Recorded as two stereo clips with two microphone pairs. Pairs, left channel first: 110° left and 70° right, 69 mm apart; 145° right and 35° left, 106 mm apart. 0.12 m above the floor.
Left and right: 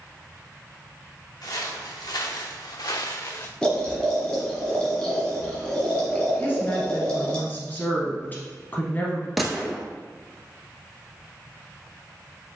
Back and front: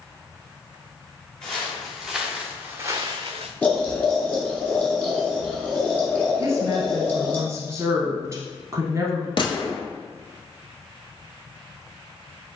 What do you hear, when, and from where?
1.4 s footsteps: 130° left, 1.6 m; by 3.5 s 55° left, 0.6 m
3.6 s boiling: 165° left, 1.7 m
6.4 s a woman speaking: 70° left, 1.3 m
9.4 s a gunshot: 165° right, 0.7 m